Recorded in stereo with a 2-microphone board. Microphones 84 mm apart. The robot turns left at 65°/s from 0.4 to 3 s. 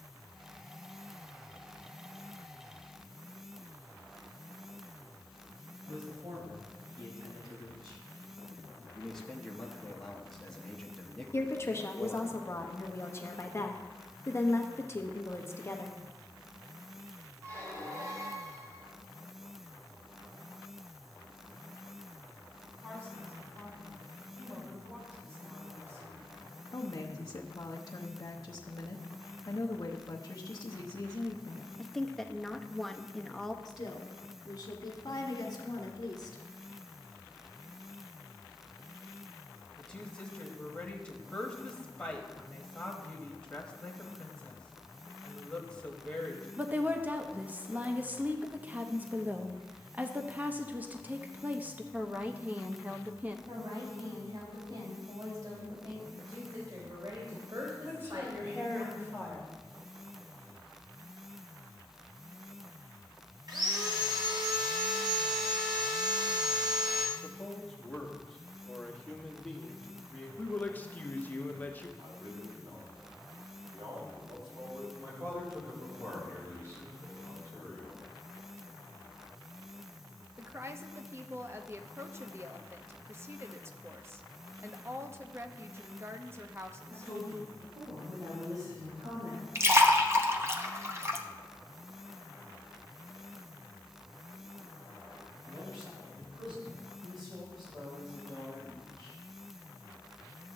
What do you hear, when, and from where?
5.9 s a man speaking: 70° right (ahead or behind), 4.5 m
8.9 s a man speaking: 5° left (ahead or behind), 1.0 m
11.3 s a woman speaking: 30° left (ahead or behind), 1.0 m
17.4 s a squeak: 40° right (ahead or behind), 3 m
22.8 s a woman speaking: 35° right (ahead or behind), 4.5 m
26.7 s a woman speaking: 50° left (ahead or behind), 0.9 m
31.8 s a woman speaking: 5° left (ahead or behind), 0.7 m
33.6 s a woman speaking: 50° left (ahead or behind), 1.6 m
39.8 s a woman speaking: 10° left (ahead or behind), 1.3 m
46.6 s a woman speaking: 20° right (ahead or behind), 0.7 m
51.9 s a woman speaking: 20° right (ahead or behind), 0.6 m
53.5 s a woman speaking: 70° right (ahead or behind), 5 m
56.2 s a woman speaking: 60° right (ahead or behind), 3 m
57.8 s a woman speaking: 25° right (ahead or behind), 3 m
63.5 s sawing: 50° right (ahead or behind), 1.8 m
67.2 s a man speaking: 5° left (ahead or behind), 1.6 m
70.4 s a woman speaking: 20° left (ahead or behind), 0.9 m
72.0 s a man speaking: 80° right, 5 m
75.0 s a man speaking: 35° right (ahead or behind), 3.5 m
80.4 s a woman speaking: 30° right (ahead or behind), 0.7 m
86.9 s a woman speaking: 55° right (ahead or behind), 5 m
89.5 s a splash: 30° right (ahead or behind), 0.8 m
95.5 s a man speaking: 75° right (ahead or behind), 4 m
97.0 s a woman speaking: 65° right (ahead or behind), 3.5 m